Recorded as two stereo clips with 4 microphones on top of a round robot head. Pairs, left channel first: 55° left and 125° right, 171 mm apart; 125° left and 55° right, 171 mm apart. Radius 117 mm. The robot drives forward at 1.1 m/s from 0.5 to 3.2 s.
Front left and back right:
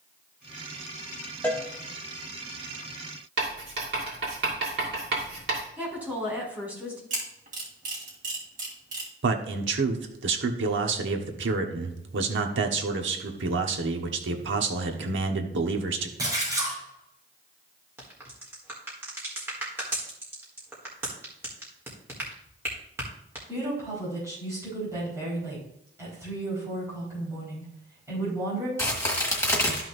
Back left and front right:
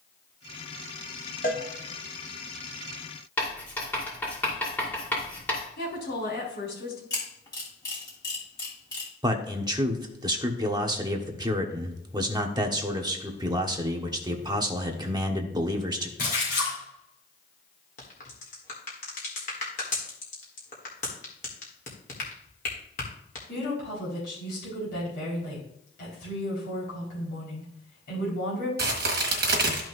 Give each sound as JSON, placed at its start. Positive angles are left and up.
{"t": 1.4, "sound": "a cowbell", "azimuth_deg": 125, "distance_m": 0.9}
{"t": 3.4, "sound": "writing", "azimuth_deg": -155, "distance_m": 3.0}
{"t": 5.8, "sound": "a woman speaking", "azimuth_deg": 150, "distance_m": 4.5}
{"t": 7.1, "sound": "a camera shutter", "azimuth_deg": -165, "distance_m": 2.5}
{"t": 9.2, "sound": "a man speaking", "azimuth_deg": -120, "distance_m": 1.2}
{"t": 16.2, "sound": "a splash", "azimuth_deg": 165, "distance_m": 4.5}
{"t": 18.0, "sound": "a crack", "azimuth_deg": 160, "distance_m": 1.6}
{"t": 23.5, "sound": "a woman speaking", "azimuth_deg": 160, "distance_m": 4.5}
{"t": 28.8, "sound": "a crack", "azimuth_deg": -25, "distance_m": 1.4}